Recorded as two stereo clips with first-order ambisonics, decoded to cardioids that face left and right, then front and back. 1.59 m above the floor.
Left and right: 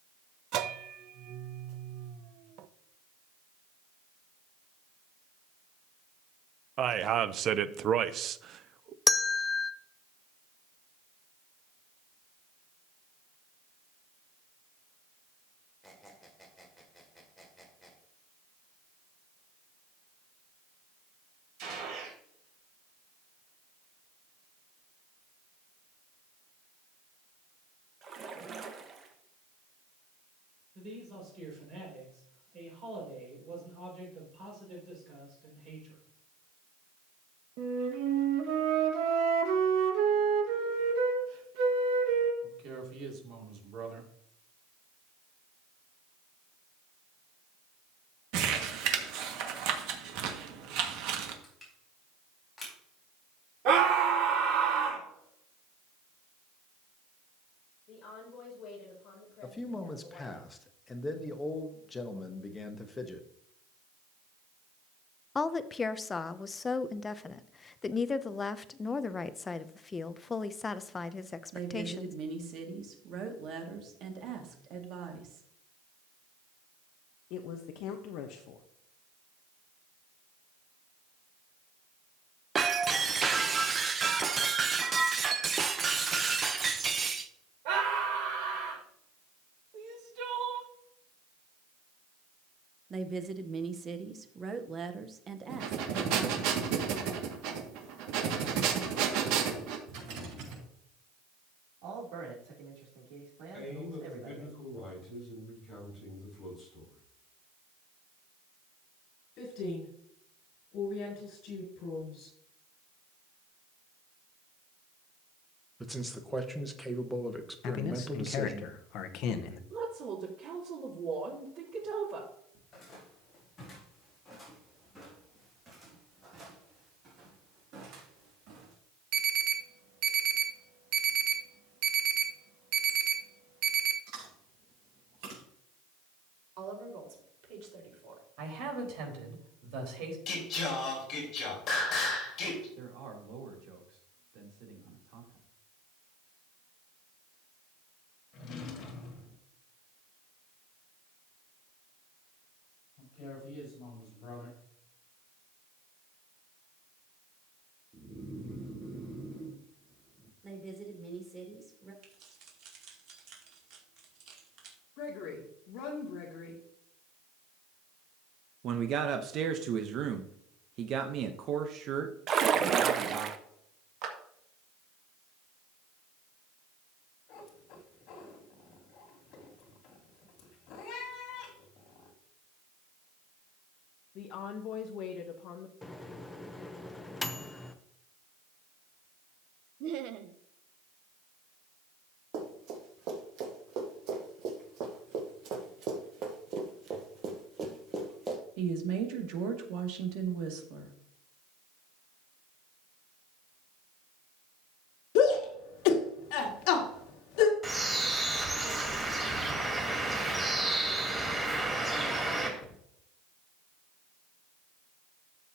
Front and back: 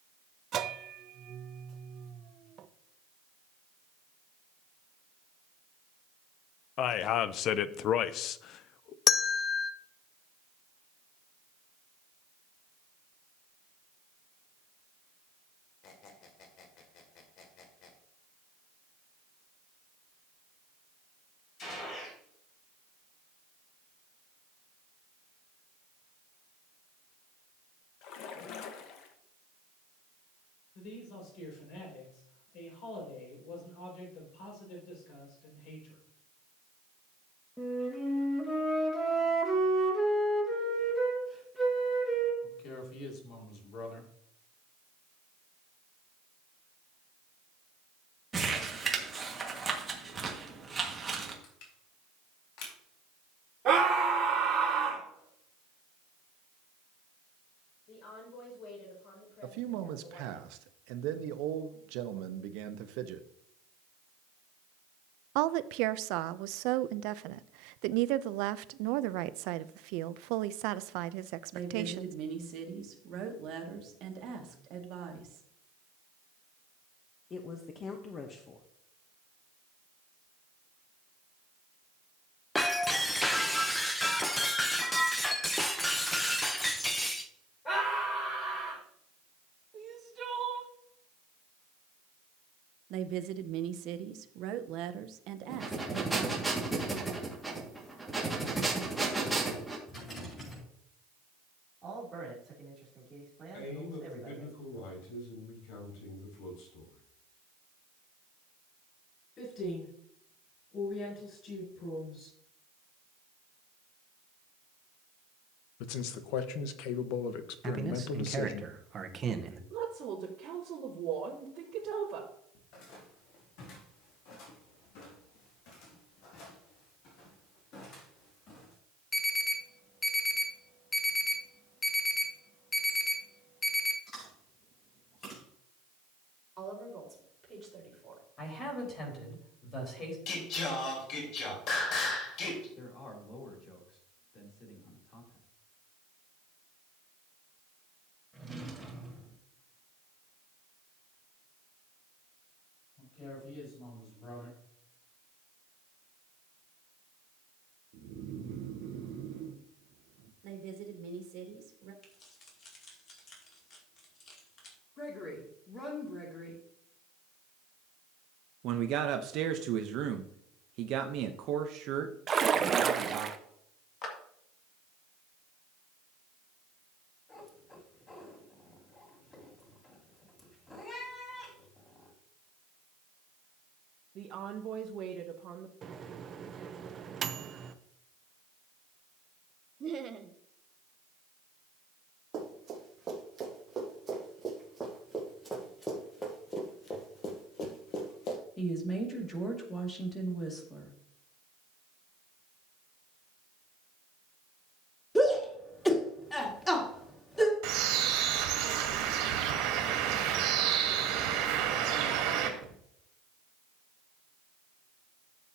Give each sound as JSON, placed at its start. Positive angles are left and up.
{"t": 0.5, "sound": "a bell", "azimuth_deg": -125, "distance_m": 0.6}
{"t": 6.8, "sound": "a man speaking", "azimuth_deg": -40, "distance_m": 0.5}
{"t": 9.1, "sound": "a bell", "azimuth_deg": 25, "distance_m": 0.5}
{"t": 15.8, "sound": "a squeak", "azimuth_deg": 0, "distance_m": 1.7}
{"t": 21.6, "sound": "a gunshot", "azimuth_deg": -55, "distance_m": 5.0}
{"t": 28.0, "sound": "a splash", "azimuth_deg": -25, "distance_m": 1.2}
{"t": 30.8, "sound": "a man speaking", "azimuth_deg": -30, "distance_m": 5.0}
{"t": 37.6, "sound": "a flute", "azimuth_deg": -85, "distance_m": 1.6}
{"t": 42.4, "sound": "a man speaking", "azimuth_deg": -45, "distance_m": 2.5}
{"t": 48.3, "sound": "crumpling", "azimuth_deg": -105, "distance_m": 1.6}
{"t": 51.4, "sound": "crushing", "azimuth_deg": 10, "distance_m": 4.0}
{"t": 53.6, "sound": "a scream", "azimuth_deg": -125, "distance_m": 4.0}
{"t": 57.9, "sound": "a woman speaking", "azimuth_deg": 30, "distance_m": 5.5}
{"t": 59.4, "sound": "a man speaking", "azimuth_deg": 165, "distance_m": 1.0}
{"t": 65.3, "sound": "a woman speaking", "azimuth_deg": 165, "distance_m": 0.5}
{"t": 71.5, "sound": "a woman speaking", "azimuth_deg": -135, "distance_m": 2.0}
{"t": 77.3, "sound": "a woman speaking", "azimuth_deg": 65, "distance_m": 0.9}
{"t": 82.5, "sound": "breaking glass", "azimuth_deg": -75, "distance_m": 0.7}
{"t": 87.7, "sound": "a scream", "azimuth_deg": -80, "distance_m": 5.0}
{"t": 89.7, "sound": "crying", "azimuth_deg": -120, "distance_m": 1.3}
{"t": 92.9, "sound": "a woman speaking", "azimuth_deg": -155, "distance_m": 0.8}
{"t": 95.5, "sound": "breathing", "azimuth_deg": -95, "distance_m": 1.8}
{"t": 99.9, "sound": "a rattle", "azimuth_deg": -70, "distance_m": 6.0}
{"t": 101.8, "sound": "a man speaking", "azimuth_deg": -105, "distance_m": 3.0}
{"t": 103.5, "sound": "a man speaking", "azimuth_deg": 5, "distance_m": 5.5}
{"t": 109.4, "sound": "a woman speaking", "azimuth_deg": 55, "distance_m": 6.5}
{"t": 115.8, "sound": "a man speaking", "azimuth_deg": -5, "distance_m": 1.1}
{"t": 117.6, "sound": "a man speaking", "azimuth_deg": 120, "distance_m": 0.9}
{"t": 119.7, "sound": "a woman speaking", "azimuth_deg": -130, "distance_m": 3.0}
{"t": 122.5, "sound": "footsteps", "azimuth_deg": 25, "distance_m": 5.5}
{"t": 129.1, "sound": "an alarm", "azimuth_deg": -70, "distance_m": 1.4}
{"t": 134.1, "sound": "chewing", "azimuth_deg": -75, "distance_m": 5.5}
{"t": 136.6, "sound": "a woman speaking", "azimuth_deg": -105, "distance_m": 4.5}
{"t": 138.4, "sound": "a man speaking", "azimuth_deg": -65, "distance_m": 4.0}
{"t": 140.3, "sound": "singing", "azimuth_deg": 40, "distance_m": 3.5}
{"t": 142.8, "sound": "a man speaking", "azimuth_deg": -60, "distance_m": 3.0}
{"t": 148.3, "sound": "a drawer", "azimuth_deg": 95, "distance_m": 1.7}
{"t": 153.0, "sound": "a man speaking", "azimuth_deg": 55, "distance_m": 5.0}
{"t": 157.9, "sound": "snoring", "azimuth_deg": -160, "distance_m": 1.3}
{"t": 160.4, "sound": "a woman speaking", "azimuth_deg": -165, "distance_m": 3.0}
{"t": 162.0, "sound": "keys jangling", "azimuth_deg": -55, "distance_m": 2.5}
{"t": 165.0, "sound": "a woman speaking", "azimuth_deg": 60, "distance_m": 2.0}
{"t": 168.6, "sound": "a man speaking", "azimuth_deg": -140, "distance_m": 0.8}
{"t": 172.3, "sound": "a splash", "azimuth_deg": -125, "distance_m": 0.6}
{"t": 174.0, "sound": "a clap", "azimuth_deg": -55, "distance_m": 2.0}
{"t": 177.3, "sound": "a cat meowing", "azimuth_deg": 70, "distance_m": 2.5}
{"t": 184.2, "sound": "a woman speaking", "azimuth_deg": 130, "distance_m": 0.8}
{"t": 185.8, "sound": "a microwave", "azimuth_deg": 160, "distance_m": 0.6}
{"t": 189.8, "sound": "laughter", "azimuth_deg": -120, "distance_m": 0.8}
{"t": 192.3, "sound": "running footsteps", "azimuth_deg": -115, "distance_m": 4.0}
{"t": 198.6, "sound": "a woman speaking", "azimuth_deg": -75, "distance_m": 2.0}
{"t": 205.2, "sound": "a shout", "azimuth_deg": 85, "distance_m": 1.9}
{"t": 207.6, "sound": "a bird", "azimuth_deg": -175, "distance_m": 2.5}
{"t": 212.6, "sound": "a cupboard door", "azimuth_deg": 140, "distance_m": 1.1}